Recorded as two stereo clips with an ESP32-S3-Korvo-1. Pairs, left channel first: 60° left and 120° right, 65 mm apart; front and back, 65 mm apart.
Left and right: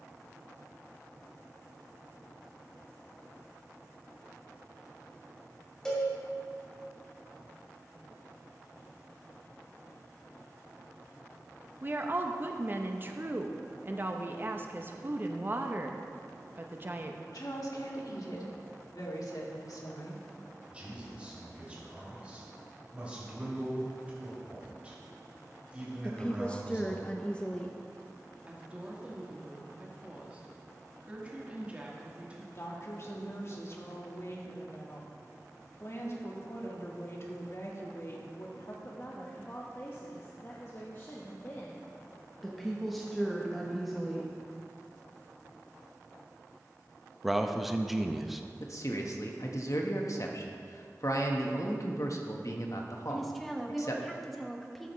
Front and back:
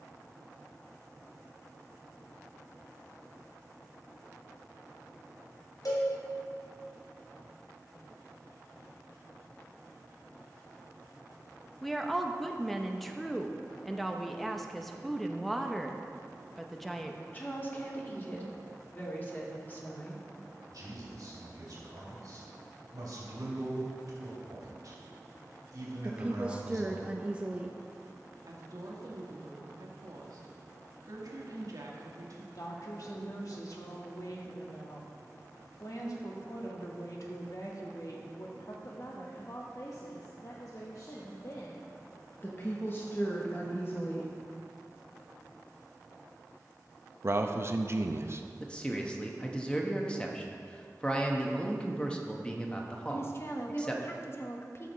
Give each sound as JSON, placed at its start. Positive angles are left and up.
{"t": 5.8, "sound": "a cowbell", "azimuth_deg": -20, "distance_m": 2.5}
{"t": 11.8, "sound": "a woman speaking", "azimuth_deg": -85, "distance_m": 0.7}
{"t": 17.3, "sound": "a woman speaking", "azimuth_deg": 60, "distance_m": 1.8}
{"t": 20.7, "sound": "a man speaking", "azimuth_deg": 170, "distance_m": 2.5}
{"t": 26.0, "sound": "a woman speaking", "azimuth_deg": 120, "distance_m": 0.5}
{"t": 28.5, "sound": "a woman speaking", "azimuth_deg": 175, "distance_m": 1.7}
{"t": 32.5, "sound": "a woman speaking", "azimuth_deg": 20, "distance_m": 1.6}
{"t": 38.8, "sound": "a woman speaking", "azimuth_deg": 20, "distance_m": 0.9}
{"t": 42.4, "sound": "a woman speaking", "azimuth_deg": -30, "distance_m": 1.1}
{"t": 47.2, "sound": "a man speaking", "azimuth_deg": 155, "distance_m": 0.6}
{"t": 48.6, "sound": "a man speaking", "azimuth_deg": 70, "distance_m": 1.0}
{"t": 53.1, "sound": "a woman speaking", "azimuth_deg": -30, "distance_m": 1.0}